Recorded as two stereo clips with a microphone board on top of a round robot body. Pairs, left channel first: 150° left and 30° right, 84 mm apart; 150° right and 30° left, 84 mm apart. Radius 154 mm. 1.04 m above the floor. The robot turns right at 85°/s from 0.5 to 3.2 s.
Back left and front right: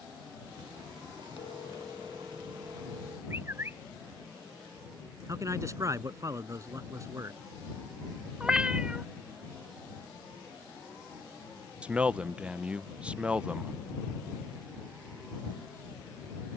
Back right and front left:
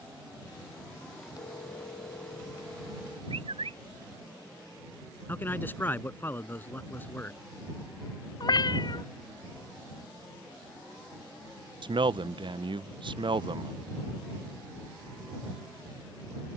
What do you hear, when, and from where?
1.4 s a phone ringing: 165° left; by 3.2 s 40° right
3.3 s a bird: 35° left
5.3 s a man speaking: 80° right
8.4 s a cat meowing: 110° right
11.8 s a man speaking: 45° left